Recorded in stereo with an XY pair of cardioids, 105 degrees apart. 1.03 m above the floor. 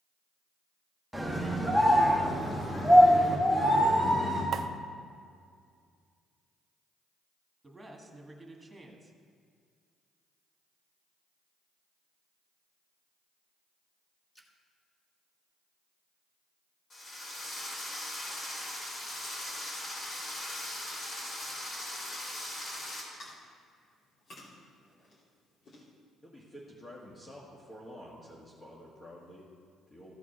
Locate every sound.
1.1 s a scream: 5° right, 1.7 m; by 4.4 s 30° left, 3 m
4.5 s a pop: 60° right, 0.6 m
7.6 s a man speaking: 15° right, 1.8 m
14.3 s a splash: 15° left, 1.3 m
16.9 s a drill: 50° left, 3.5 m
23.1 s chewing: 55° left, 3 m
26.2 s a man speaking: 30° left, 1.8 m